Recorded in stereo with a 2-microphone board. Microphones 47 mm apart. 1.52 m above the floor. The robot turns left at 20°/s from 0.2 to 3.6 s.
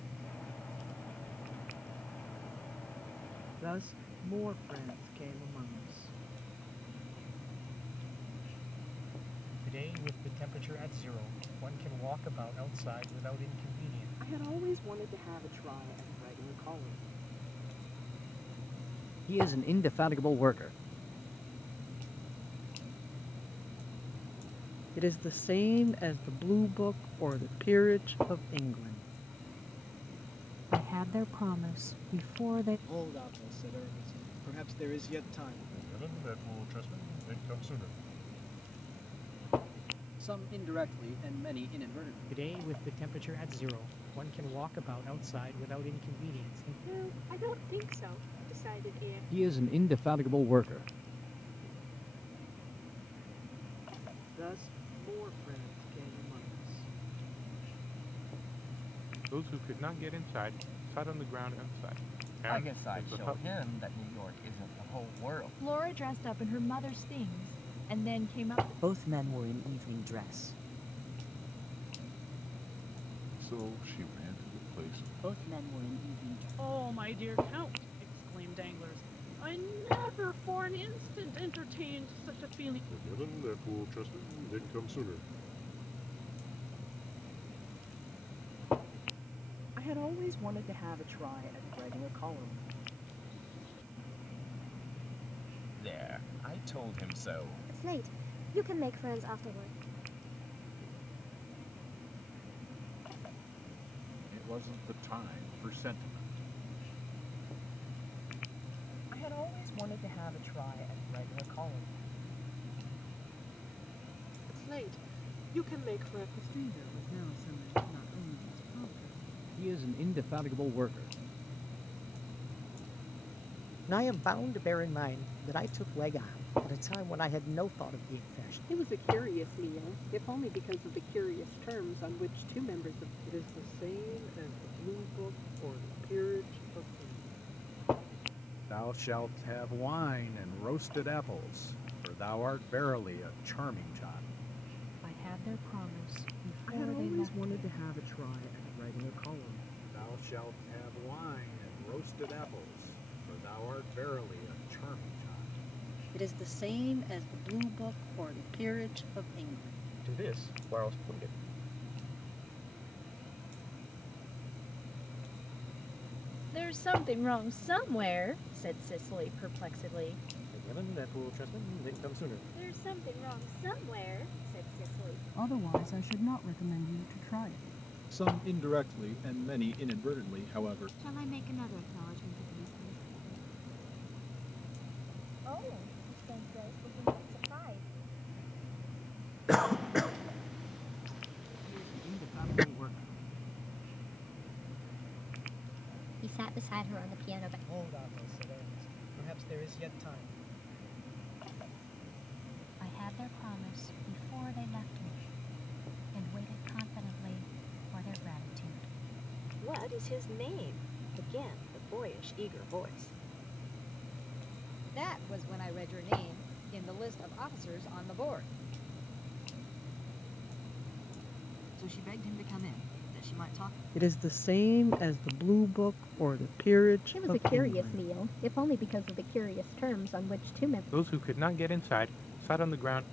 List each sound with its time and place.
3.6 s a woman speaking: 30° right (ahead or behind)
9.7 s a man speaking: 20° right (ahead or behind)
14.2 s a woman speaking: 85° right
19.3 s a man speaking: 50° left (ahead or behind)
25.0 s a woman speaking: 40° left (ahead or behind)
30.7 s a woman speaking: 70° right (ahead or behind)
32.9 s a man speaking: 15° left (ahead or behind)
35.7 s a man speaking: 10° right (ahead or behind)
40.2 s a man speaking: 25° right (ahead or behind)
42.3 s a man speaking: 5° right (ahead or behind)
46.9 s a woman speaking: 70° right (ahead or behind)
49.3 s a man speaking: 5° right (ahead or behind)
54.4 s a woman speaking: 30° right (ahead or behind)
59.3 s a man speaking: 45° right (ahead or behind)
62.5 s a woman speaking: 40° left (ahead or behind)
65.6 s a woman speaking: 35° left (ahead or behind)
68.8 s a man speaking: 75° right (ahead or behind)
73.4 s a man speaking: 40° right (ahead or behind)
75.2 s a man speaking: 35° right (ahead or behind)
76.6 s a woman speaking: 35° right (ahead or behind)
82.9 s a man speaking: centre (ahead or behind)
89.8 s a woman speaking: 60° right (ahead or behind)
95.8 s a man speaking: centre (ahead or behind)
97.7 s a woman speaking: 70° right (ahead or behind)
104.3 s a man speaking: 70° right (ahead or behind)
109.1 s a woman speaking: 60° left (ahead or behind)
114.5 s a woman speaking: 10° left (ahead or behind)
116.4 s a woman speaking: 70° left (ahead or behind)
119.6 s a man speaking: 35° right (ahead or behind)
123.9 s a man speaking: 70° left (ahead or behind)
128.7 s a woman speaking: 50° left (ahead or behind)
133.3 s a woman speaking: 25° left (ahead or behind)
138.7 s a man speaking: 75° left (ahead or behind)
145.0 s a woman speaking: 25° right (ahead or behind)
146.7 s a woman speaking: 85° left
149.9 s a man speaking: 70° left (ahead or behind)
156.1 s a woman speaking: centre (ahead or behind)
160.1 s a man speaking: 20° right (ahead or behind)
166.5 s a woman speaking: 20° left (ahead or behind)
170.5 s a man speaking: 70° left (ahead or behind)
172.6 s a woman speaking: 50° left (ahead or behind)
175.3 s a woman speaking: 80° left
178.1 s a man speaking: centre (ahead or behind)
181.0 s a woman speaking: 20° left (ahead or behind)
185.4 s a woman speaking: 65° right (ahead or behind)
189.5 s a cough: 10° right (ahead or behind)
191.7 s a man speaking: 50° left (ahead or behind)
196.2 s a woman speaking: 30° right (ahead or behind)
197.7 s a man speaking: 20° right (ahead or behind)
202.8 s a woman speaking: 15° left (ahead or behind)
209.6 s a woman speaking: 20° left (ahead or behind)
214.9 s a woman speaking: 20° left (ahead or behind)
221.8 s a man speaking: 25° left (ahead or behind)
223.9 s a woman speaking: 50° left (ahead or behind)
227.1 s a woman speaking: 50° left (ahead or behind)
230.9 s a man speaking: 45° left (ahead or behind)